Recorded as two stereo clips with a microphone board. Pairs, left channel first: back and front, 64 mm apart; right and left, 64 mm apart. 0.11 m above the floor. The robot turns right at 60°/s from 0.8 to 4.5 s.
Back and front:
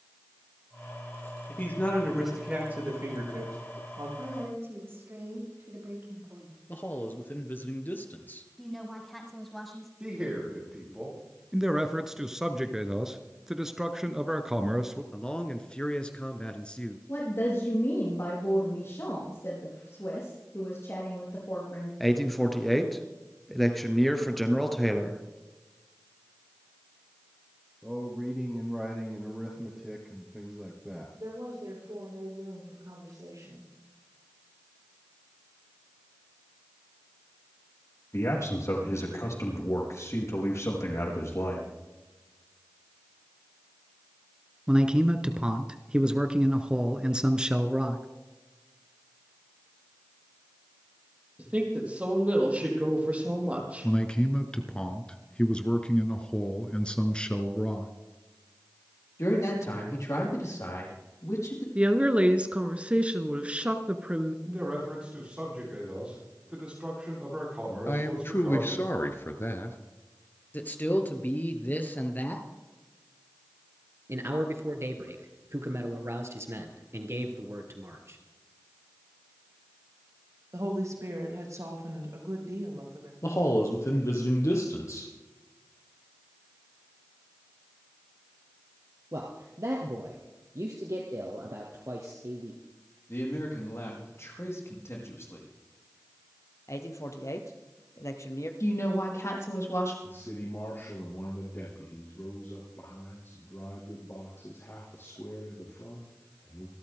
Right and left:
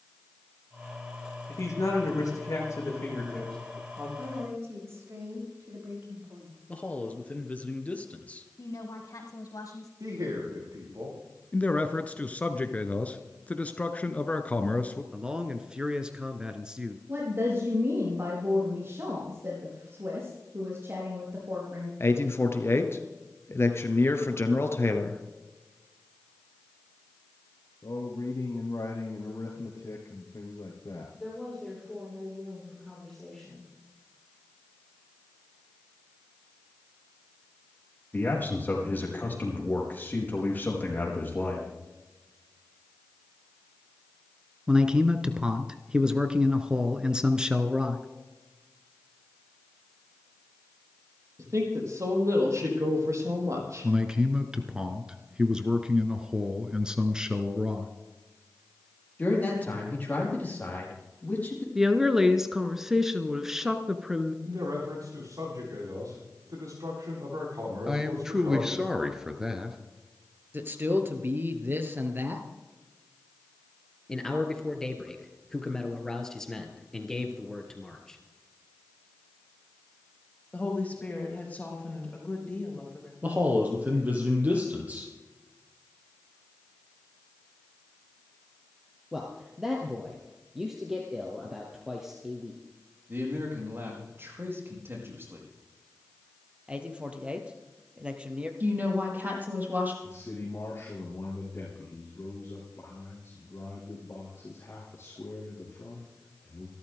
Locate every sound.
1.5 s a man speaking: 135° right, 5.5 m; by 4.1 s 20° left, 5.5 m
4.2 s a woman speaking: 25° left, 7 m; by 6.6 s 45° left, 7 m
6.7 s a man speaking: 145° right, 2 m
8.6 s a woman speaking: 95° right, 4.5 m
10.0 s a man speaking: 75° left, 7 m
11.5 s a man speaking: 70° right, 1.2 m
15.1 s a man speaking: 140° left, 1.3 m
17.1 s a woman speaking: 135° left, 5 m
22.0 s a man speaking: 95° right, 1.8 m
27.8 s a man speaking: 85° right, 3 m
31.2 s a woman speaking: 5° right, 9 m
38.1 s a man speaking: 145° right, 5 m
44.7 s a man speaking: 40° left, 1.1 m
51.4 s a woman speaking: 65° left, 4.5 m
53.8 s a man speaking: 140° left, 1.4 m
59.2 s a man speaking: 150° right, 5 m
61.8 s a woman speaking: 15° left, 1.2 m
64.4 s a man speaking: 70° left, 9 m
67.9 s a man speaking: 165° left, 1.7 m
70.5 s a man speaking: 130° left, 2.0 m
74.1 s a man speaking: 15° right, 2.5 m
80.5 s a woman speaking: 25° right, 5.5 m
83.2 s a man speaking: 150° left, 3 m
89.1 s a man speaking: 5° left, 2.5 m
93.1 s a man speaking: 140° left, 5 m
96.7 s a man speaking: 160° left, 2 m
98.6 s a woman speaking: 145° left, 4.5 m
100.0 s a man speaking: 135° right, 4.5 m